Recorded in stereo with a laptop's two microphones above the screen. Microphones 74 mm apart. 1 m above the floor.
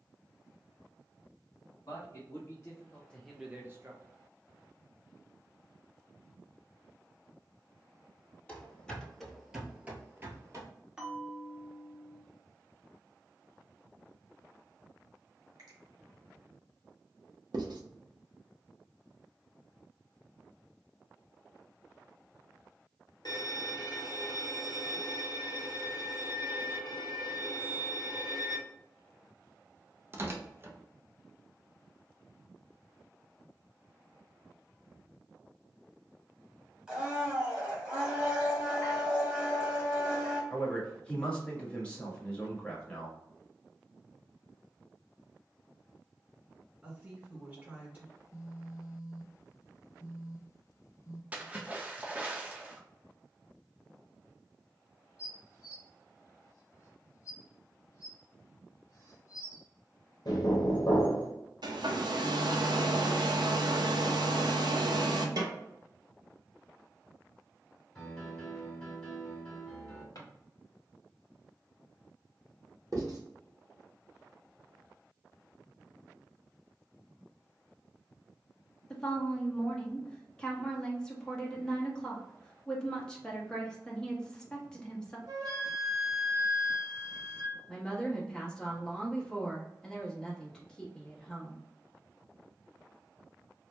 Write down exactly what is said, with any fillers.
but it would be difficult to hinder their destruction. However, he must think of himself and his own craft now. A thief who was trying to... The following morning, Count Marlanx reported at nine o'clock, with much better grace than he had suspected himself. My mother had passed on long before, and there was nothing to keep me at home.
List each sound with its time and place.
1.9 s a man speaking: 55° left (ahead or behind), 1.2 m; by 4.0 s 45° right (ahead or behind), 0.7 m
8.5 s running footsteps: 20° left (ahead or behind), 1.5 m; by 10.7 s 40° right (ahead or behind), 1.2 m
11.0 s a bell: 10° right (ahead or behind), 0.7 m
15.6 s a finger snap: 65° right (ahead or behind), 1.2 m
17.5 s writing: 70° right (ahead or behind), 0.6 m
23.2 s a violin: 65° left (ahead or behind), 0.6 m
30.1 s tearing paper: 35° right (ahead or behind), 0.5 m
36.9 s a blender: 10° right (ahead or behind), 0.9 m
40.5 s a man speaking: 15° left (ahead or behind), 1.4 m
46.8 s a woman speaking: 15° right (ahead or behind), 1.7 m
48.1 s a phone buzzing: 40° left (ahead or behind), 0.5 m
51.3 s a splash: 20° right (ahead or behind), 0.6 m
55.2 s dishes clattering: 45° left (ahead or behind), 1.4 m
60.2 s knocking: 60° left (ahead or behind), 0.8 m
61.6 s a hair dryer: 70° right (ahead or behind), 0.6 m
65.4 s a snare drum: 55° right (ahead or behind), 0.7 m
68.0 s a piano: 15° left (ahead or behind), 1.1 m
70.2 s a drawer: 55° left (ahead or behind), 1.2 m
72.9 s writing: 50° right (ahead or behind), 1.1 m
78.9 s a woman speaking: 10° left (ahead or behind), 1.1 m
85.3 s a flute: 55° right (ahead or behind), 0.6 m
87.7 s a woman speaking: 10° left (ahead or behind), 1.1 m